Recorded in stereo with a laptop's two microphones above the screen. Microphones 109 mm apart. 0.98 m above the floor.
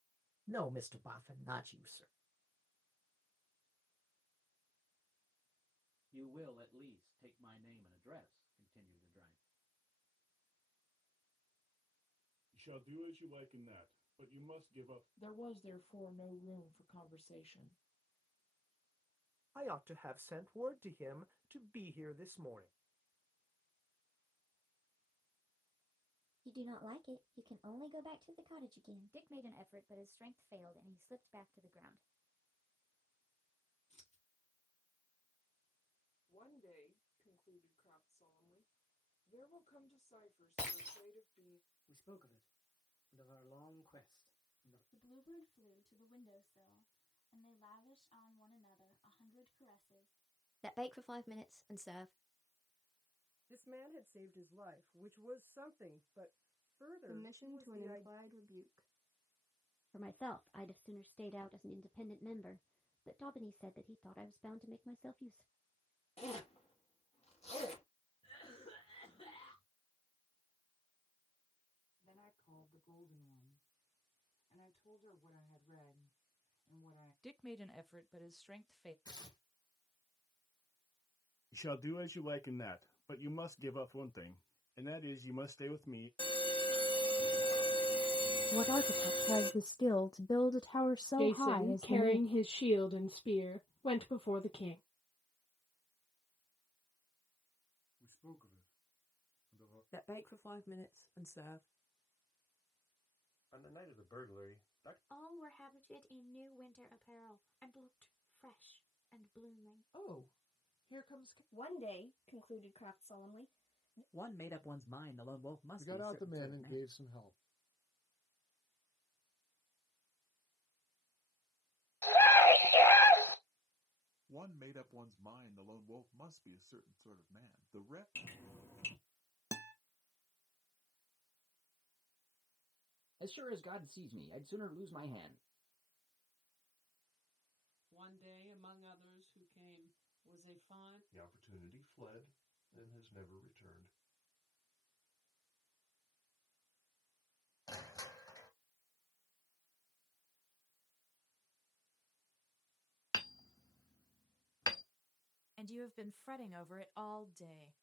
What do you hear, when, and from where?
0.5 s a man speaking: 20° right (ahead or behind), 0.8 m
6.1 s a man speaking: 20° right (ahead or behind), 1.2 m
12.5 s a man speaking: 70° right (ahead or behind), 1.4 m
15.2 s a woman speaking: 60° left (ahead or behind), 1.6 m
19.6 s a man speaking: 20° right (ahead or behind), 1.1 m
26.4 s a woman speaking: 50° right (ahead or behind), 1.4 m
29.1 s a woman speaking: 20° right (ahead or behind), 0.7 m
33.9 s scissors: 80° left, 1.7 m
36.3 s a woman speaking: 75° left (ahead or behind), 2 m
40.6 s breaking glass: 10° right (ahead or behind), 1.9 m
41.9 s a man speaking: 40° left (ahead or behind), 1.9 m
44.9 s a woman speaking: 55° left (ahead or behind), 3 m
50.6 s a woman speaking: 5° right (ahead or behind), 0.7 m
53.5 s a woman speaking: 20° right (ahead or behind), 0.8 m
57.1 s a woman speaking: 25° right (ahead or behind), 1.0 m
59.9 s a woman speaking: 10° left (ahead or behind), 0.6 m
66.2 s a zipper: 65° left (ahead or behind), 1.7 m
68.2 s a cough: 55° left (ahead or behind), 1.6 m
72.0 s a woman speaking: 60° left (ahead or behind), 3 m
77.2 s a woman speaking: centre (ahead or behind), 0.6 m
79.0 s tearing paper: 35° left (ahead or behind), 1.0 m
81.5 s a man speaking: 30° left (ahead or behind), 0.6 m
86.2 s an alarm: 45° left (ahead or behind), 2 m
88.5 s a woman speaking: 35° left (ahead or behind), 0.5 m
91.2 s a woman speaking: 50° left (ahead or behind), 0.8 m
98.0 s a man speaking: 15° left (ahead or behind), 1.4 m
99.9 s a woman speaking: 20° left (ahead or behind), 0.7 m
103.5 s a man speaking: 35° left (ahead or behind), 2 m
105.1 s a woman speaking: 15° left (ahead or behind), 1.4 m
109.9 s a woman speaking: 45° left (ahead or behind), 1.0 m
111.5 s a woman speaking: 65° left (ahead or behind), 1.5 m
114.1 s a man speaking: 25° left (ahead or behind), 0.5 m
115.8 s a man speaking: 35° left (ahead or behind), 0.6 m
122.0 s a scream: 25° left (ahead or behind), 0.9 m
124.3 s a man speaking: 30° right (ahead or behind), 0.9 m
128.2 s dripping: 20° left (ahead or behind), 2.5 m
129.5 s a guitar: 25° right (ahead or behind), 0.5 m
133.2 s a man speaking: 45° right (ahead or behind), 0.6 m
137.9 s a woman speaking: 75° right (ahead or behind), 1.3 m
141.1 s a man speaking: 85° left, 2 m
147.7 s crushing: 30° left (ahead or behind), 0.9 m
153.1 s hammering: 35° left (ahead or behind), 0.5 m
155.6 s a woman speaking: centre (ahead or behind), 0.9 m